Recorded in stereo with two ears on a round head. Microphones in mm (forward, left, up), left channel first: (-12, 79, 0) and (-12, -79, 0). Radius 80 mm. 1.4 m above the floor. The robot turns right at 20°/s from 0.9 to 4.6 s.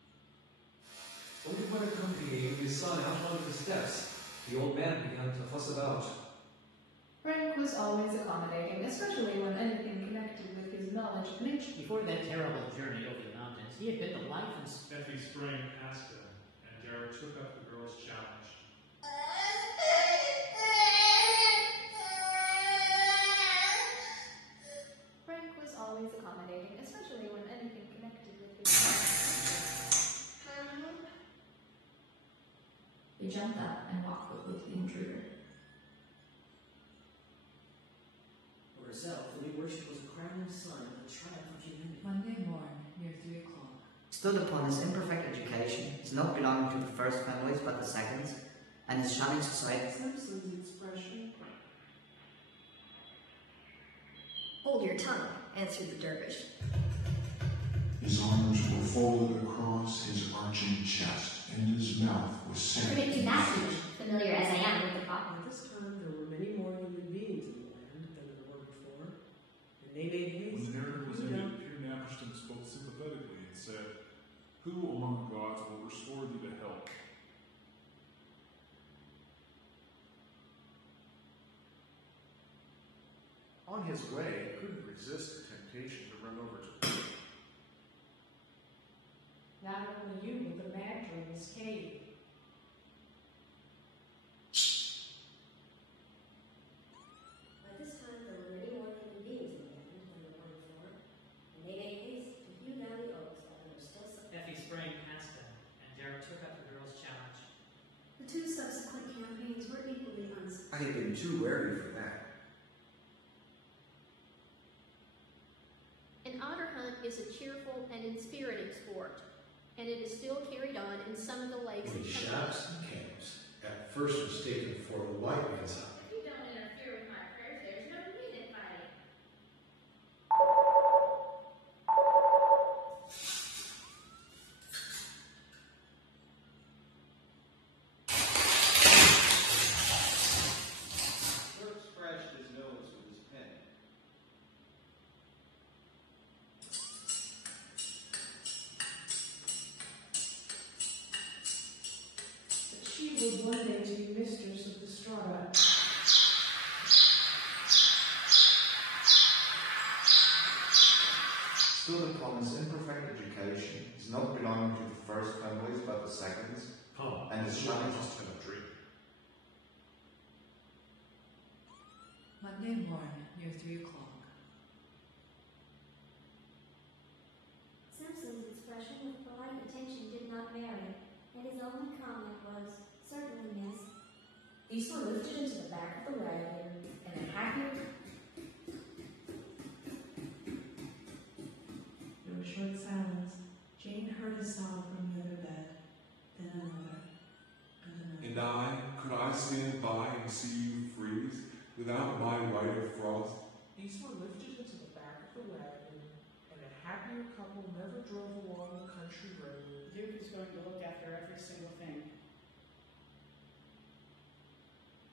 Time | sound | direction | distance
1.4 | a man speaking | 95° right | 2 m
7.2 | a woman speaking | 45° left (ahead or behind) | 1.4 m
11.8 | a man speaking | 15° right (ahead or behind) | 0.6 m
14.9 | a man speaking | 55° right (ahead or behind) | 1.3 m
19.0 | a baby crying | 25° left (ahead or behind) | 0.6 m
25.3 | a woman speaking | 10° right (ahead or behind) | 0.5 m
28.6 | frying | 30° right (ahead or behind) | 1.1 m
30.4 | a child speaking | centre (ahead or behind) | 1.7 m
33.2 | a woman speaking | 75° right (ahead or behind) | 1.6 m
38.8 | a man speaking | 80° left | 1.0 m
42.0 | a woman speaking | 5° right (ahead or behind) | 0.6 m
44.1 | a man speaking | 80° right | 0.7 m
49.9 | a woman speaking | 70° right (ahead or behind) | 1.5 m
51.3 | a squeak | 70° right (ahead or behind) | 0.9 m
54.6 | a woman speaking | 70° right (ahead or behind) | 0.6 m
56.6 | tapping | centre (ahead or behind) | 1.2 m
58.0 | a man speaking | 40° left (ahead or behind) | 1.2 m
62.8 | a woman speaking | 5° left (ahead or behind) | 1.3 m
65.3 | a woman speaking | 45° left (ahead or behind) | 0.6 m
70.5 | a man speaking | 35° right (ahead or behind) | 0.6 m
76.9 | a finger snap | 35° right (ahead or behind) | 0.7 m
83.7 | a man speaking | 15° right (ahead or behind) | 0.6 m
86.8 | breaking glass | 15° left (ahead or behind) | 1.2 m
89.6 | a woman speaking | 30° left (ahead or behind) | 1.1 m
94.5 | a rattle | 80° left | 1.6 m
97.6 | a woman speaking | 20° left (ahead or behind) | 1.1 m
104.3 | a man speaking | 70° left (ahead or behind) | 1.1 m
108.2 | a woman speaking | 20° right (ahead or behind) | 1.0 m
110.7 | a man speaking | 25° right (ahead or behind) | 1.0 m
116.2 | a woman speaking | 5° right (ahead or behind) | 0.5 m
121.8 | a man speaking | 60° right (ahead or behind) | 1.1 m
126.0 | a woman speaking | 80° left | 1.3 m
130.3 | a phone ringing | 10° right (ahead or behind) | 0.7 m
132.9 | footsteps | 20° left (ahead or behind) | 1.5 m
134.6 | a crack | 45° left (ahead or behind) | 1.8 m
138.1 | a crack | 40° right (ahead or behind) | 0.7 m
141.4 | a man speaking | 35° right (ahead or behind) | 1.6 m
146.6 | scissors | 70° left (ahead or behind) | 0.6 m
152.7 | a woman speaking | 80° right | 1.5 m
155.5 | a bird | 60° right (ahead or behind) | 0.7 m
161.7 | a man speaking | 15° right (ahead or behind) | 1.1 m
166.9 | a man speaking | 60° left (ahead or behind) | 0.6 m
172.4 | a woman speaking | 60° left (ahead or behind) | 0.6 m
177.9 | a woman speaking | 30° left (ahead or behind) | 1.1 m
184.7 | a woman speaking | 20° right (ahead or behind) | 1.9 m
186.8 | running footsteps | 30° right (ahead or behind) | 1.9 m
192.2 | a woman speaking | 5° right (ahead or behind) | 1.7 m
198.2 | a man speaking | 45° right (ahead or behind) | 0.9 m
203.8 | a woman speaking | 5° right (ahead or behind) | 1.0 m
209.9 | a man speaking | 40° left (ahead or behind) | 0.7 m